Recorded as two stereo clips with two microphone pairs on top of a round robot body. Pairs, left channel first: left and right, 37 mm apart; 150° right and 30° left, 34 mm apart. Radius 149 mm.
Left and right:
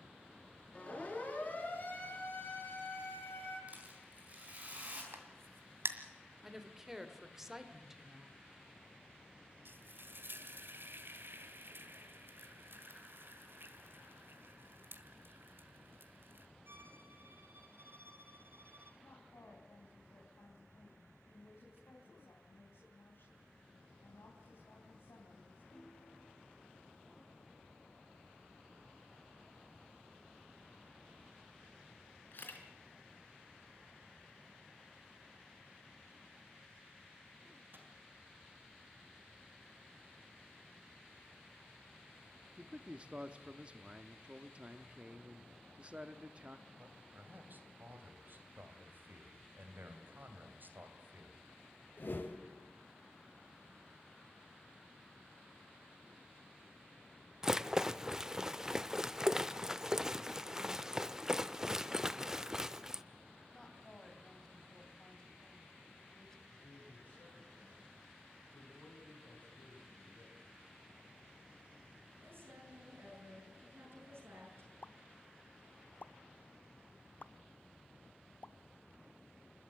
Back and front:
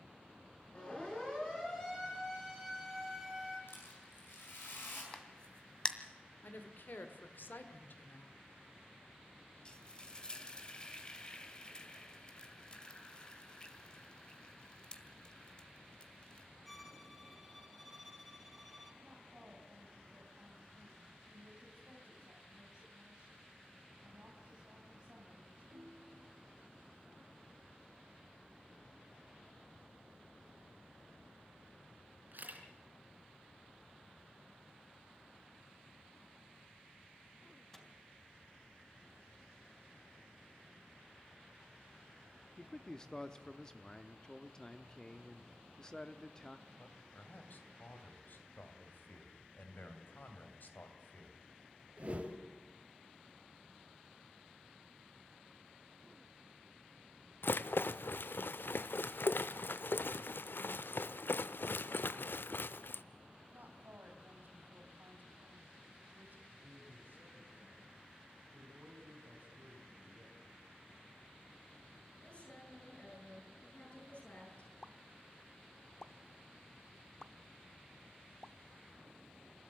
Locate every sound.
0.8 s a siren: 145° left, 5.5 m; by 3.6 s 120° left, 8 m
3.7 s a rattle: 140° right, 6 m
5.1 s a crack: 90° right, 1.8 m
6.4 s a woman speaking: 170° right, 2 m
9.7 s frying: 85° right, 2 m
16.6 s a violin: 65° right, 1.9 m
19.0 s a woman speaking: 90° left, 4 m
25.7 s a ringtone: 35° left, 2.5 m
32.3 s a camera shutter: 55° left, 3.5 m
37.7 s a microwave: 75° right, 3.5 m
42.6 s a man speaking: 75° right, 1.1 m
46.8 s a man speaking: 120° right, 3 m
52.0 s a whoosh: 70° left, 2 m
57.4 s a rattle: 170° right, 0.7 m
63.5 s a woman speaking: 20° left, 4 m
66.5 s a man speaking: 45° left, 5 m
72.2 s a woman speaking: 105° right, 8.5 m
74.8 s a pop: 125° left, 0.8 m